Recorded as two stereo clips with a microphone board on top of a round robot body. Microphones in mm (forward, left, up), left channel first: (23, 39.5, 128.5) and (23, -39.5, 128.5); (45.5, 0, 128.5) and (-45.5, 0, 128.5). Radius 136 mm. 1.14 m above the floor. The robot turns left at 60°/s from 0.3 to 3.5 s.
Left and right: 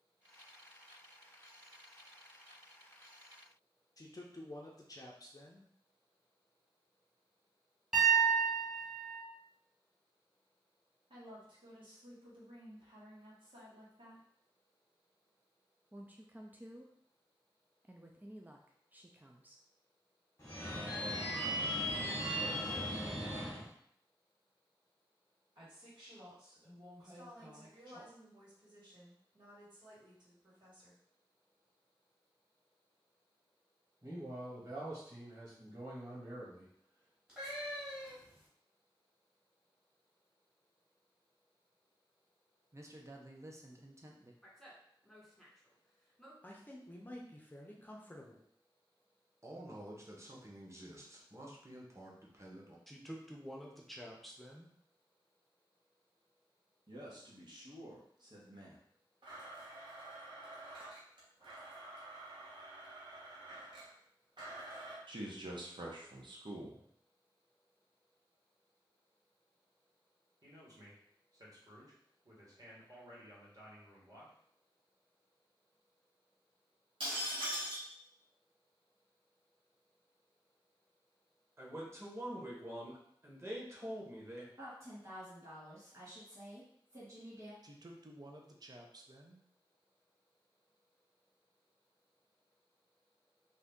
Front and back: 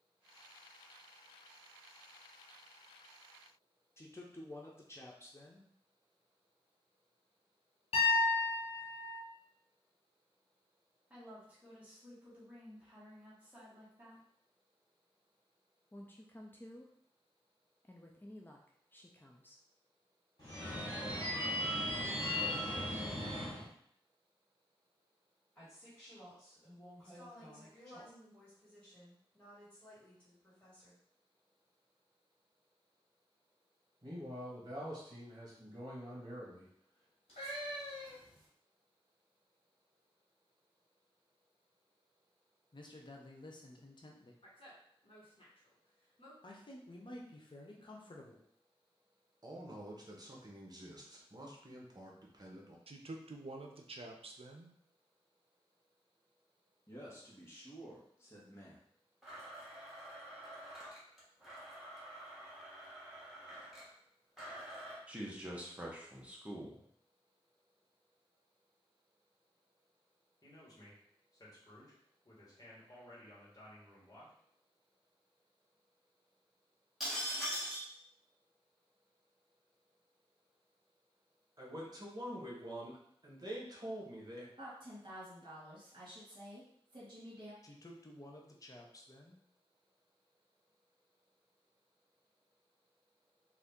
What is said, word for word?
She took to one of the chaps then. I love to go to sleep with the rain pattering outside like that. Won't you come too? And with any luck, she comes. I'd six shallots and one cold garlic. Stallings, realizing the boy's position, nodded slightly to the professor. Meanwhile, the Ballastine has been going on merrily. Mister Dudley listened intently. Accept. Most natural. Most I think we might be fairly comfortable. All knowledge that something exists must be in part dependent on... She took to one of the chaps then? Yes, to be sure, said the man. She's just fresh from school. He knows me, said Scrooge, with his hand already on the dining room lock. I went to one wigwam, and they told me they... About ten thousand dollars, I should say, said Jimmy Dale. She took to one of the chaps then?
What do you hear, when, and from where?
4.0 s a man speaking: 55° left, 0.6 m
7.9 s a piano: 10° right, 1.5 m
11.1 s a woman speaking: 105° right, 1.2 m
15.9 s a woman speaking: 45° right, 0.5 m
20.4 s a phone ringing: 40° left, 0.5 m
25.6 s a woman speaking: 70° right, 1.7 m
27.0 s a woman speaking: 80° right, 2.0 m
34.0 s a man speaking: 135° right, 1.5 m
37.3 s a cat meowing: 5° right, 1.6 m
42.7 s a man speaking: 35° right, 0.6 m
44.4 s a woman speaking: straight ahead, 1.5 m
46.4 s a man speaking: 25° left, 0.6 m
49.4 s a man speaking: 140° right, 0.9 m
52.9 s a man speaking: 175° left, 0.5 m
56.9 s a man speaking: 65° right, 1.2 m
59.2 s a blender: 90° right, 1.2 m
65.1 s a man speaking: 105° right, 0.8 m
70.4 s a man speaking: 50° right, 1.4 m
77.0 s breaking glass: 95° right, 1.0 m
81.6 s a man speaking: 140° right, 1.1 m
84.6 s a woman speaking: 140° right, 1.7 m
87.6 s a man speaking: 55° right, 0.6 m